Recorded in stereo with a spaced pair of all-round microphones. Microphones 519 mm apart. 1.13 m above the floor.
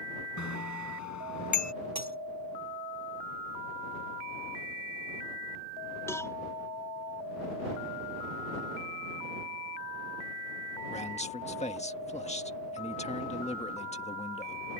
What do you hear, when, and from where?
0.4 s a bicycle bell: 35° left (ahead or behind)
1.9 s breaking glass: 35° right (ahead or behind)
6.1 s a cowbell: 5° left (ahead or behind)
10.9 s a man speaking: 15° left (ahead or behind)